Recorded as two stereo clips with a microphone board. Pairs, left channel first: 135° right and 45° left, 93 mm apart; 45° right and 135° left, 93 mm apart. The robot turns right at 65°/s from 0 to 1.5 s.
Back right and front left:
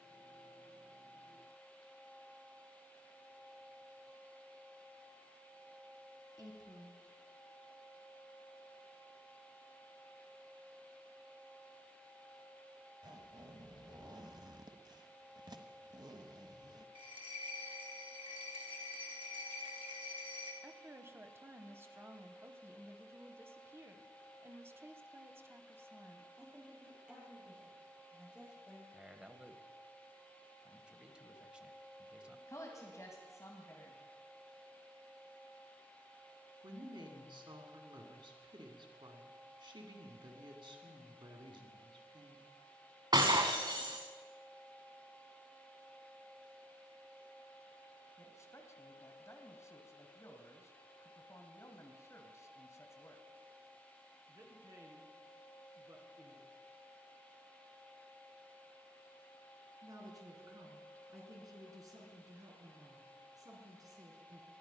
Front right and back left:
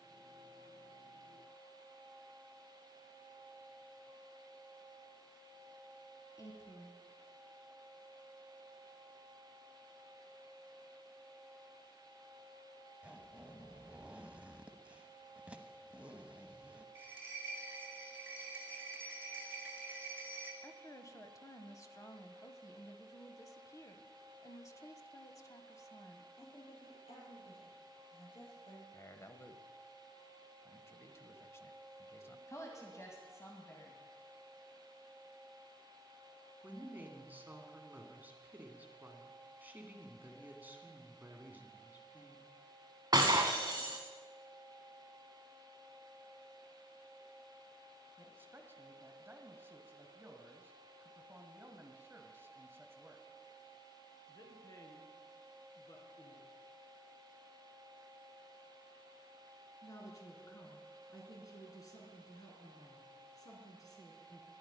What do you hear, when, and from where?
6.4 s a woman speaking: straight ahead, 3.5 m
13.0 s a zipper: 60° left, 1.2 m
16.9 s a bell: 65° left, 2 m
20.6 s a woman speaking: 5° right, 1.3 m
26.4 s a woman speaking: 35° right, 7 m
28.9 s a man speaking: 25° right, 1.2 m
32.5 s a woman speaking: 90° right, 2 m
36.6 s a woman speaking: 65° left, 2.5 m
43.1 s breaking glass: 85° left, 2.5 m
48.2 s a man speaking: 170° right, 1.7 m
54.3 s a man speaking: 5° right, 3.5 m
59.8 s a woman speaking: straight ahead, 4 m